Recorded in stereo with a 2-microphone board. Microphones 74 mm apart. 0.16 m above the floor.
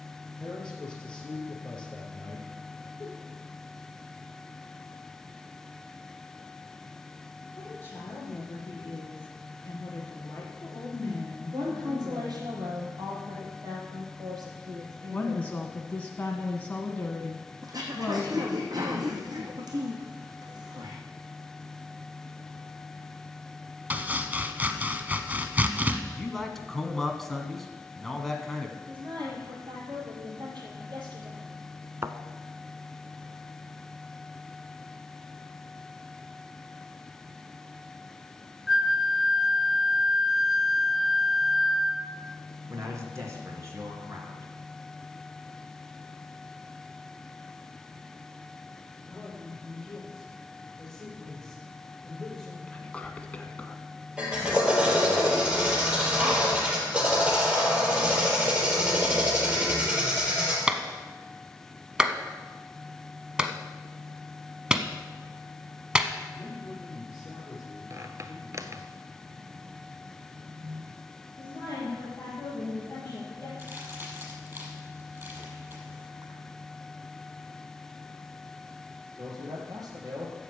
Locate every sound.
0.4 s a man speaking: 15° left (ahead or behind), 3 m
3.0 s a giggle: 30° left (ahead or behind), 6.5 m
7.6 s a woman speaking: 30° left (ahead or behind), 3 m
11.5 s a woman speaking: 65° right (ahead or behind), 4.5 m
15.1 s a woman speaking: 20° left (ahead or behind), 1.1 m
17.6 s throat clearing: 60° right (ahead or behind), 3 m
23.9 s chopping: 25° right (ahead or behind), 0.8 m
26.2 s a man speaking: 5° left (ahead or behind), 1.3 m
28.9 s a woman speaking: 75° right (ahead or behind), 4.5 m
32.0 s a thud: 35° right (ahead or behind), 0.6 m
38.7 s a flute: 5° right (ahead or behind), 0.9 m
42.7 s a man speaking: 40° right (ahead or behind), 2.5 m
49.0 s a man speaking: 10° left (ahead or behind), 5 m
52.7 s whispering: 15° left (ahead or behind), 1.3 m
54.2 s a drill: 15° right (ahead or behind), 3.5 m
60.7 s a clap: 10° right (ahead or behind), 0.8 m
66.3 s a man speaking: 45° left (ahead or behind), 6.5 m
67.9 s a squeak: 45° right (ahead or behind), 0.7 m
71.4 s a woman speaking: 35° left (ahead or behind), 4 m
73.6 s a crack: 30° right (ahead or behind), 5.5 m
79.2 s a man speaking: 55° right (ahead or behind), 4 m